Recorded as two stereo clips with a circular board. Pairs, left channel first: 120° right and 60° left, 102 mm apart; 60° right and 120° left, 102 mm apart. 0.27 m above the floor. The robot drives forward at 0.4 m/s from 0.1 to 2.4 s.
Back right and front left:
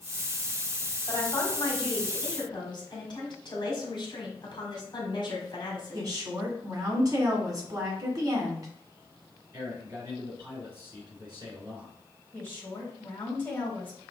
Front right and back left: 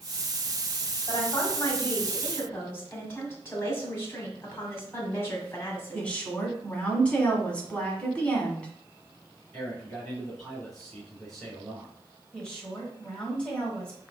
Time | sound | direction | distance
1.1 | a woman speaking | 95° right | 1.6 m
5.9 | a woman speaking | 15° left | 1.8 m
9.5 | a man speaking | 25° left | 2.5 m
12.3 | a woman speaking | 120° right | 1.4 m